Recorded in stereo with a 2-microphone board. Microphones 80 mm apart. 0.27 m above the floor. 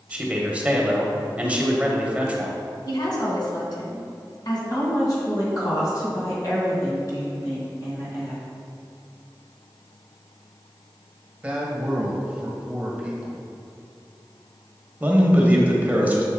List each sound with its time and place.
0.1 s a man speaking: 15° right (ahead or behind), 0.9 m
2.9 s a woman speaking: 55° left (ahead or behind), 1.8 m
4.7 s a woman speaking: 50° left (ahead or behind), 1.8 m
11.4 s a man speaking: 15° right (ahead or behind), 1.4 m
15.0 s a man speaking: 20° right (ahead or behind), 0.9 m